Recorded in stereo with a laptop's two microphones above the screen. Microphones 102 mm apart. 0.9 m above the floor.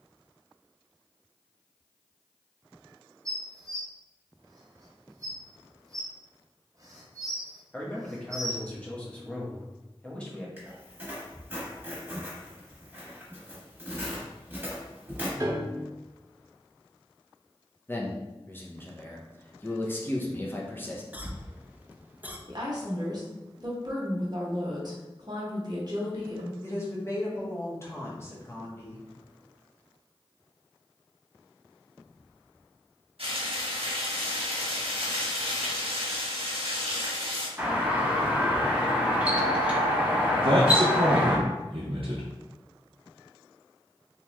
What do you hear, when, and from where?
3.2 s dishes clattering: 35° right (ahead or behind), 0.6 m
7.7 s a man speaking: 10° left (ahead or behind), 1.1 m
10.6 s a squeak: 20° right (ahead or behind), 0.9 m
15.4 s a piano: 30° right (ahead or behind), 0.7 m
17.9 s a man speaking: 20° left (ahead or behind), 0.7 m
21.1 s a cough: 15° right (ahead or behind), 0.6 m
22.5 s a woman speaking: 45° right (ahead or behind), 0.8 m
26.6 s a woman speaking: 25° left (ahead or behind), 1.2 m
33.2 s frying: 65° right (ahead or behind), 1.0 m
37.6 s a doorbell: 10° right (ahead or behind), 1.1 m
40.4 s a man speaking: 60° right (ahead or behind), 0.6 m